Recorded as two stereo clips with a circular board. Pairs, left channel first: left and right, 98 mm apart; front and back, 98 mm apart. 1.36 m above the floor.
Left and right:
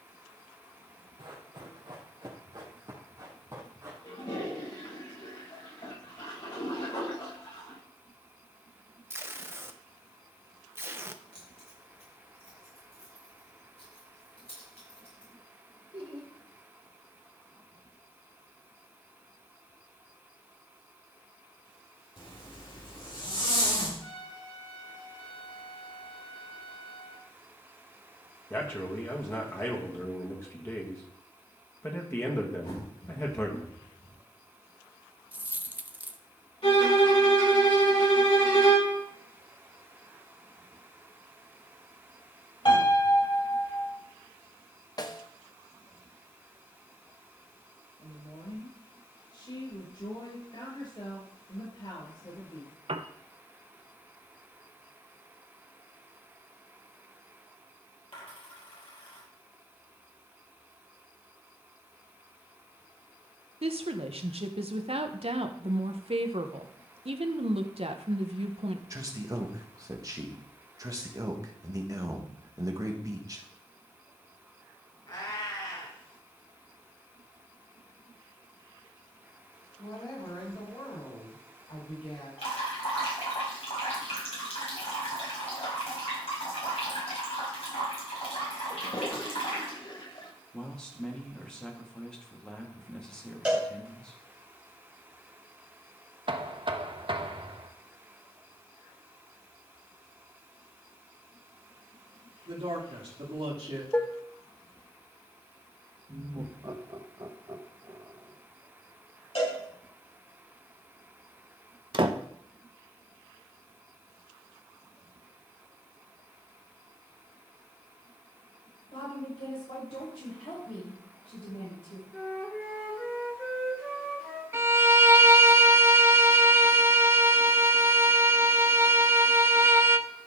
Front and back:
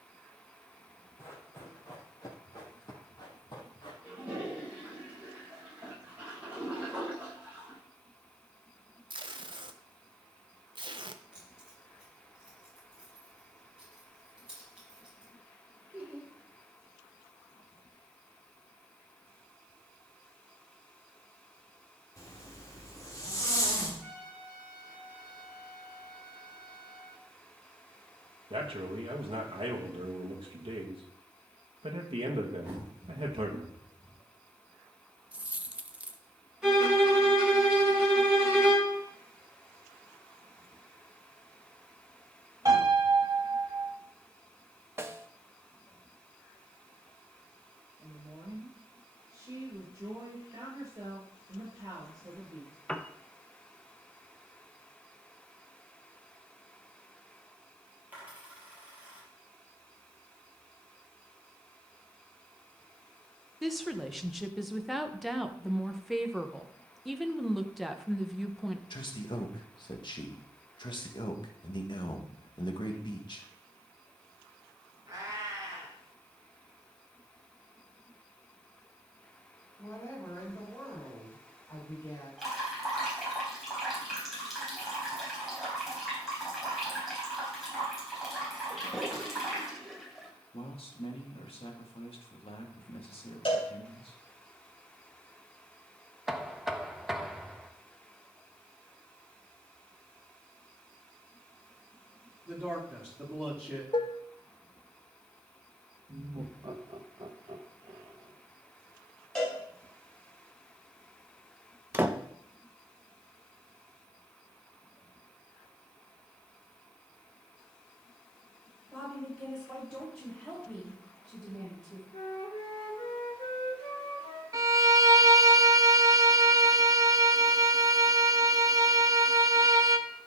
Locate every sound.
1.2 s running footsteps: 60° right, 3 m; by 3.9 s 30° right, 3.5 m
4.0 s a toilet flushing: 105° left, 6 m
9.1 s tape being pulled: 155° right, 0.7 m
11.3 s keys jangling: 100° left, 6.5 m
15.9 s laughter: 110° right, 2.5 m
22.2 s a zipper: 55° left, 2.5 m
24.0 s a trumpet: 75° left, 5 m
28.5 s a man speaking: 155° left, 1.7 m
32.6 s a bird: 110° left, 5 m
35.3 s a dropped coin: 130° right, 0.7 m
36.6 s a violin: 95° left, 6.5 m
42.6 s a piano: 125° left, 5 m
45.0 s a snare drum: 125° left, 0.7 m
48.0 s a woman speaking: 125° left, 7 m
52.9 s a piano: 80° right, 0.7 m
58.1 s a dropped coin: 105° left, 5 m
63.6 s a woman speaking: 90° right, 1.1 m
68.9 s a man speaking: 35° right, 1.5 m
75.1 s a cat meowing: 130° left, 4.5 m
79.8 s a woman speaking: 60° left, 4.5 m
82.4 s dripping: 90° left, 5 m
88.7 s a toilet flushing: 90° left, 1.6 m
90.5 s a man speaking: 5° left, 2 m
93.5 s a cowbell: 15° right, 3 m
96.3 s knocking: 95° right, 0.7 m
102.5 s a man speaking: 95° right, 3 m
103.9 s dishes clattering: 15° left, 0.7 m
106.1 s laughter: 140° right, 1.4 m
109.3 s a cowbell: 80° left, 4 m
111.9 s a door slam: 110° right, 0.7 m
118.9 s a woman speaking: 85° left, 5.5 m
122.1 s a flute: straight ahead, 2.5 m
124.5 s a violin: 145° right, 0.6 m